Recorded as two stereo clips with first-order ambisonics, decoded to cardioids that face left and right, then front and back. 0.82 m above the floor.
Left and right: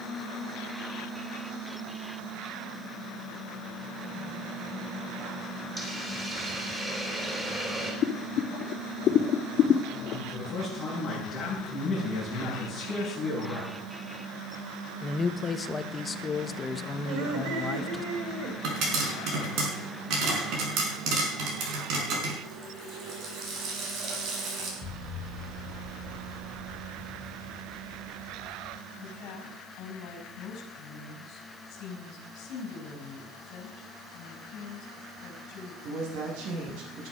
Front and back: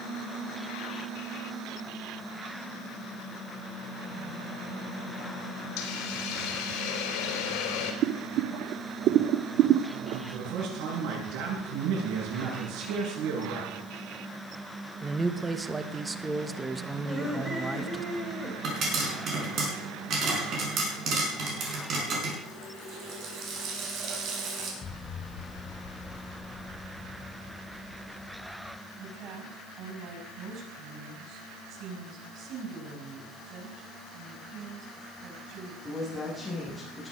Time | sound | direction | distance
5.8 | a hiss | 15° right | 4 m
8.0 | boiling | 135° left | 1.0 m
10.1 | a man speaking | 165° left | 8 m
15.0 | a man speaking | 120° left | 0.9 m
17.0 | laughter | 100° right | 4 m
18.6 | a pop | 125° right | 5.5 m
22.4 | a running tap | 135° right | 4.5 m
24.8 | an explosion | 45° left | 0.8 m
29.0 | a woman speaking | 135° left | 5.5 m
35.8 | a woman speaking | 90° right | 7 m